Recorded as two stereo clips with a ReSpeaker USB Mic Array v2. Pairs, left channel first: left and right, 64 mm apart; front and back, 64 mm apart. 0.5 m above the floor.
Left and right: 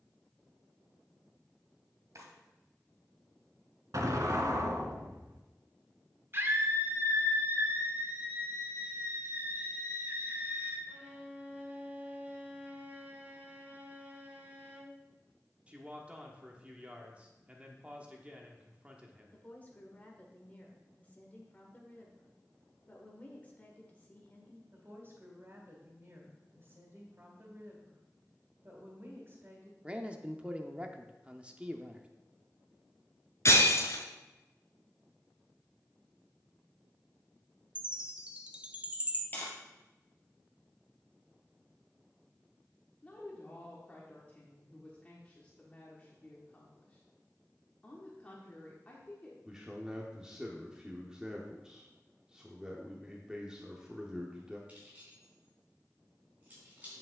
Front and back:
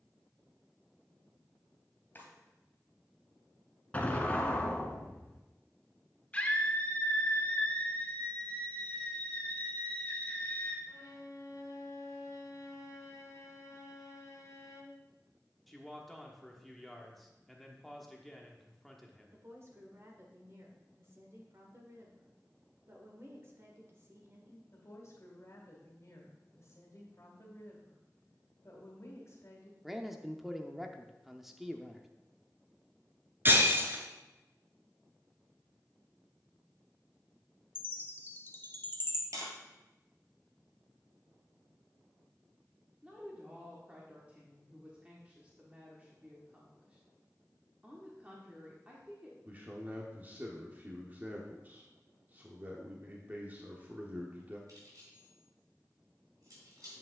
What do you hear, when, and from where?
2.1 s a drawer: 60° right, 2.5 m
3.9 s an explosion: 70° right, 1.1 m
6.3 s a scream: 60° right, 1.5 m
10.9 s a violin: 30° right, 1.4 m
15.7 s a man speaking: 85° right, 1.1 m
19.3 s a woman speaking: 145° left, 1.5 m
24.7 s a woman speaking: 40° right, 2 m
29.8 s a man speaking: 100° right, 0.7 m
33.5 s breaking glass: 125° left, 1.0 m
37.8 s a chime: 30° right, 0.7 m
39.3 s tapping: 150° left, 2.5 m
43.0 s a woman speaking: 130° left, 1.4 m
49.5 s a man speaking: 160° right, 1.0 m
54.7 s keys jangling: 155° right, 3 m